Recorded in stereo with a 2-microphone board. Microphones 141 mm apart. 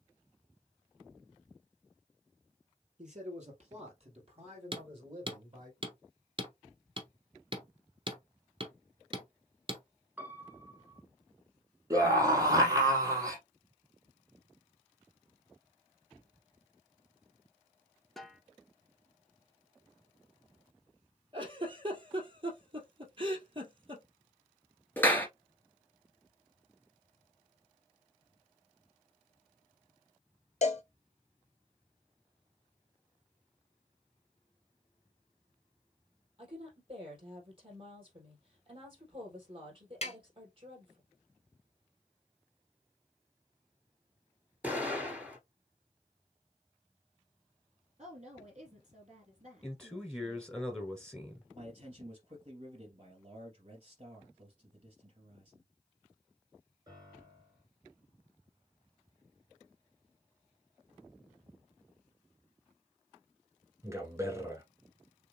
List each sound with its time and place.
3.0 s a man speaking: 55° right (ahead or behind), 4 m; by 5.7 s 35° right (ahead or behind), 4 m
4.7 s hammering: 35° right (ahead or behind), 1.1 m
10.2 s a piano: 15° right (ahead or behind), 1.3 m
11.9 s a scream: 25° right (ahead or behind), 3.5 m
18.2 s a snare drum: centre (ahead or behind), 0.8 m
21.3 s a giggle: 35° right (ahead or behind), 1.4 m
25.0 s a clap: 15° left (ahead or behind), 1.2 m
30.6 s a cowbell: 55° left (ahead or behind), 0.7 m
36.4 s a woman speaking: 40° right (ahead or behind), 3.5 m
40.0 s tapping: 50° left (ahead or behind), 1.5 m
44.6 s an explosion: 10° right (ahead or behind), 1.9 m
48.0 s a woman speaking: 50° right (ahead or behind), 3.5 m
49.6 s a man speaking: 5° left (ahead or behind), 1.1 m
51.5 s a man speaking: 45° right (ahead or behind), 2.5 m
56.9 s a piano: 30° right (ahead or behind), 4 m
63.8 s a man speaking: 20° right (ahead or behind), 1.2 m